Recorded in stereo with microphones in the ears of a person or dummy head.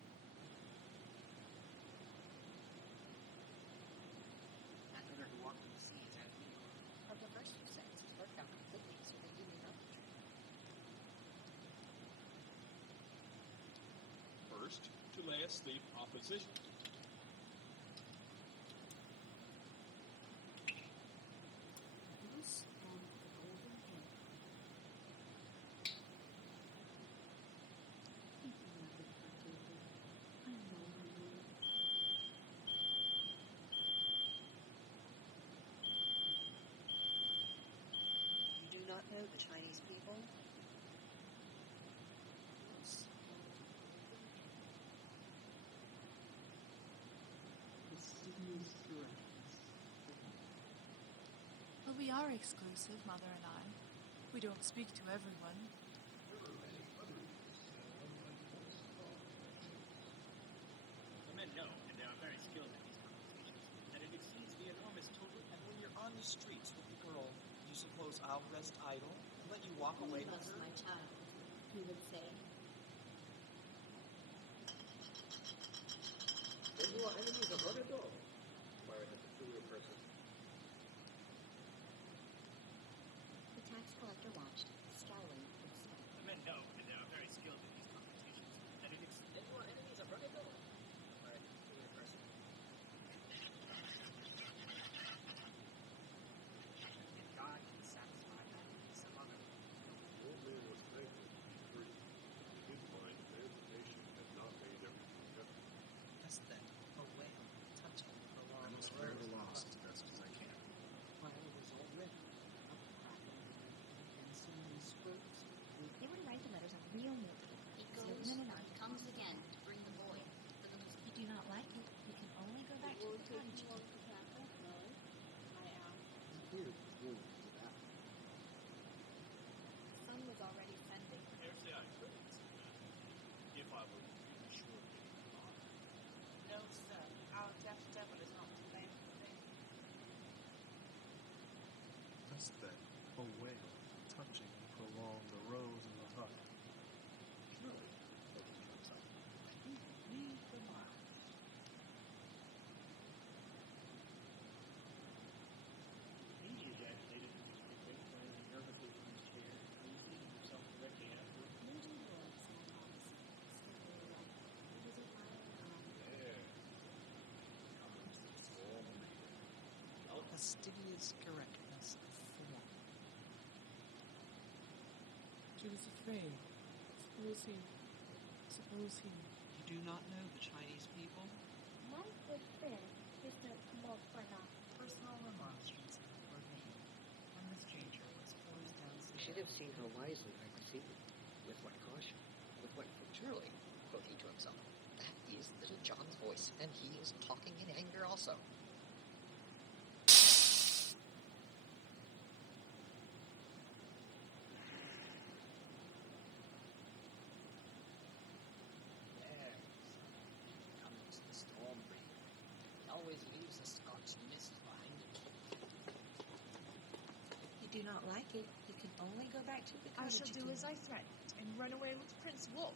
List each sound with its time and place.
4.9 s a man speaking: 15° right (ahead or behind), 3.5 m; by 6.8 s 5° right (ahead or behind), 4.5 m
7.1 s a man speaking: 65° right (ahead or behind), 1.3 m
14.5 s a man speaking: 20° left (ahead or behind), 1.0 m
16.6 s crushing: 20° left (ahead or behind), 3.5 m
22.1 s a woman speaking: 65° left (ahead or behind), 1.1 m
25.8 s a finger snap: 30° left (ahead or behind), 0.6 m
28.4 s a woman speaking: 20° right (ahead or behind), 5.5 m
31.6 s a fire alarm: 10° left (ahead or behind), 8 m
38.6 s a woman speaking: 15° left (ahead or behind), 0.7 m
42.5 s a woman speaking: 85° right, 1.0 m
47.9 s a woman speaking: 25° right (ahead or behind), 6 m
51.9 s a woman speaking: 70° right (ahead or behind), 0.6 m
56.3 s a man speaking: 15° left (ahead or behind), 7.5 m
61.3 s a man speaking: 15° right (ahead or behind), 6 m
65.5 s a man speaking: 35° left (ahead or behind), 2.5 m
69.9 s a woman speaking: 40° left (ahead or behind), 7 m
74.7 s a rattle: 55° right (ahead or behind), 0.8 m
76.8 s a man speaking: 5° right (ahead or behind), 6.5 m
83.6 s a woman speaking: 20° right (ahead or behind), 0.8 m
86.2 s a man speaking: 45° right (ahead or behind), 1.2 m
89.3 s a man speaking: 50° right (ahead or behind), 4.5 m
93.1 s a squeak: 35° right (ahead or behind), 1.6 m
97.1 s a man speaking: 10° right (ahead or behind), 3.5 m
100.1 s a man speaking: 50° right (ahead or behind), 2.5 m
106.2 s a man speaking: 75° right (ahead or behind), 1.3 m
108.6 s a man speaking: 60° right (ahead or behind), 7 m
111.2 s a man speaking: 65° right (ahead or behind), 1.2 m
116.0 s a woman speaking: 65° right (ahead or behind), 0.6 m
117.8 s a woman speaking: 40° right (ahead or behind), 8 m
121.0 s a woman speaking: 70° right (ahead or behind), 1.3 m
122.8 s a woman speaking: 35° left (ahead or behind), 0.9 m
126.3 s a man speaking: 25° right (ahead or behind), 1.4 m
129.9 s a woman speaking: 20° right (ahead or behind), 2.0 m
131.3 s a man speaking: 10° left (ahead or behind), 2 m
136.4 s a woman speaking: 45° right (ahead or behind), 3 m
142.3 s a man speaking: 10° left (ahead or behind), 0.6 m
147.5 s a man speaking: 25° right (ahead or behind), 8.5 m
149.6 s a woman speaking: 15° right (ahead or behind), 9 m
156.2 s a man speaking: 15° right (ahead or behind), 8.5 m
161.6 s a woman speaking: 55° right (ahead or behind), 3 m
165.9 s a man speaking: 35° right (ahead or behind), 6.5 m
170.3 s a woman speaking: 60° left (ahead or behind), 0.6 m
175.6 s a woman speaking: 55° right (ahead or behind), 0.6 m
179.5 s a woman speaking: 5° left (ahead or behind), 1.1 m
181.8 s a woman speaking: 10° right (ahead or behind), 2.5 m
184.8 s a woman speaking: 20° left (ahead or behind), 6 m
189.1 s a man speaking: 5° right (ahead or behind), 0.7 m
193.1 s a man speaking: 50° right (ahead or behind), 0.8 m
200.1 s frying: 70° right (ahead or behind), 0.6 m
204.5 s a whoosh: 45° left (ahead or behind), 2 m
209.1 s a man speaking: 30° right (ahead or behind), 1.1 m
215.1 s running footsteps: 25° left (ahead or behind), 2.5 m; by 217.5 s 15° right (ahead or behind), 3 m
217.6 s a woman speaking: 45° right (ahead or behind), 1.0 m
220.0 s a woman speaking: 20° left (ahead or behind), 0.7 m